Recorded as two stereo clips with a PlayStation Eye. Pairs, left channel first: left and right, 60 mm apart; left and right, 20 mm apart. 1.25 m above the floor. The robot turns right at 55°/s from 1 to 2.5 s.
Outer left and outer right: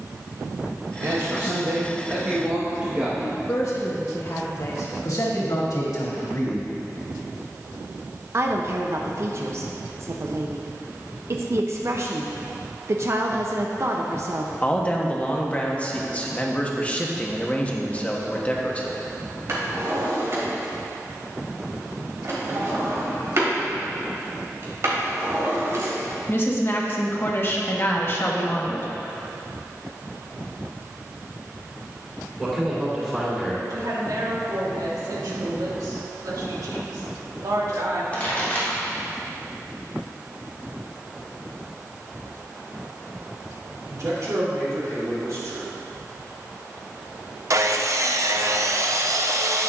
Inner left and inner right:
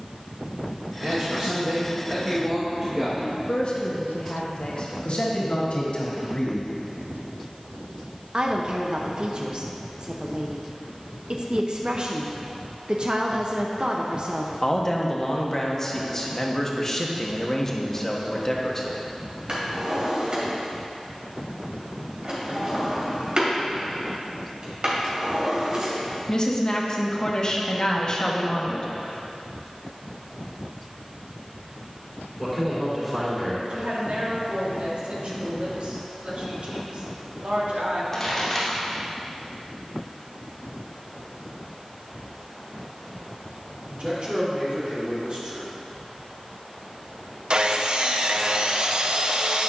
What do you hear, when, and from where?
1.0 s a man speaking: 110° right, 1.5 m; by 3.1 s 25° right, 1.5 m
3.2 s a woman speaking: 55° left (ahead or behind), 1.0 m
5.0 s a man speaking: 70° left (ahead or behind), 2.5 m
8.3 s a woman speaking: 50° right (ahead or behind), 0.7 m
14.6 s a man speaking: 20° left (ahead or behind), 1.1 m
19.5 s a drawer: 50° right (ahead or behind), 2.5 m
26.3 s a woman speaking: 40° left (ahead or behind), 1.5 m
32.4 s a man speaking: 5° right (ahead or behind), 3.5 m
33.7 s a woman speaking: 80° right, 2 m
38.1 s a pop: 25° left (ahead or behind), 3.5 m
43.9 s a man speaking: 65° right (ahead or behind), 3.5 m
47.5 s sawing: 60° right (ahead or behind), 0.6 m